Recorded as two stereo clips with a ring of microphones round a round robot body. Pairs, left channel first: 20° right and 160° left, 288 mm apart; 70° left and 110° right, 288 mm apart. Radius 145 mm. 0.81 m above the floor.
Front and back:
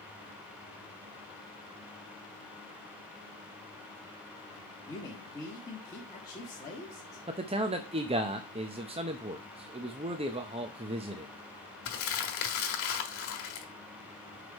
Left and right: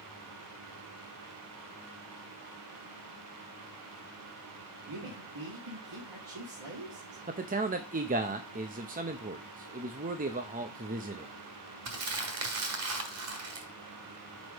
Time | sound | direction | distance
4.9 | a man speaking | 100° right | 1.6 m
7.3 | a man speaking | 150° right | 0.6 m
11.8 | crumpling | 70° right | 1.5 m